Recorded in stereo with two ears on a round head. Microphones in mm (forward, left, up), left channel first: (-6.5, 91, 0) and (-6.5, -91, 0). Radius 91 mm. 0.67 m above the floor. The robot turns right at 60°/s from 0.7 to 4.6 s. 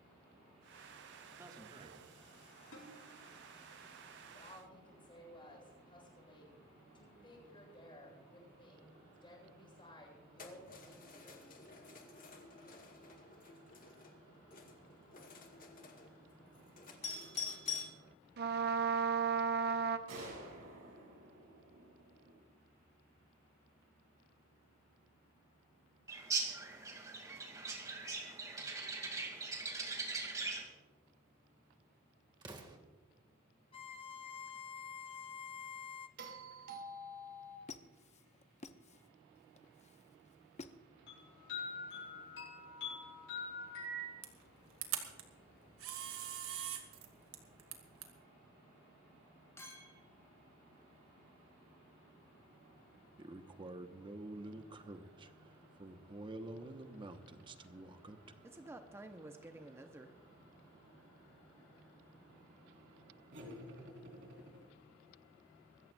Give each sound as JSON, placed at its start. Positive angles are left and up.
{"t": 1.3, "sound": "a man speaking", "azimuth_deg": -170, "distance_m": 1.5}
{"t": 2.7, "sound": "a snare drum", "side_deg": 80, "distance_m": 5.5}
{"t": 4.3, "sound": "a woman speaking", "side_deg": 40, "distance_m": 7.0}
{"t": 10.4, "sound": "keys jangling", "side_deg": 45, "distance_m": 2.0}
{"t": 17.0, "sound": "a doorbell", "side_deg": 35, "distance_m": 2.0}
{"t": 18.4, "sound": "a trumpet", "side_deg": -50, "distance_m": 1.0}
{"t": 20.1, "sound": "a gunshot", "side_deg": -80, "distance_m": 7.5}
{"t": 26.1, "sound": "a bird", "side_deg": -15, "distance_m": 2.5}
{"t": 32.4, "sound": "an explosion", "side_deg": -20, "distance_m": 2.0}
{"t": 33.7, "sound": "a violin", "side_deg": 25, "distance_m": 0.8}
{"t": 36.2, "sound": "a doorbell", "side_deg": -60, "distance_m": 3.0}
{"t": 37.7, "sound": "a squeak", "side_deg": 35, "distance_m": 0.7}
{"t": 41.1, "sound": "a chime", "side_deg": 65, "distance_m": 8.0}
{"t": 44.2, "sound": "a camera shutter", "side_deg": -75, "distance_m": 2.0}
{"t": 49.6, "sound": "a clink", "side_deg": 15, "distance_m": 2.5}
{"t": 53.2, "sound": "a man speaking", "side_deg": -25, "distance_m": 1.0}
{"t": 58.4, "sound": "a woman speaking", "side_deg": -15, "distance_m": 0.8}
{"t": 63.3, "sound": "cutlery clinking", "side_deg": -65, "distance_m": 3.5}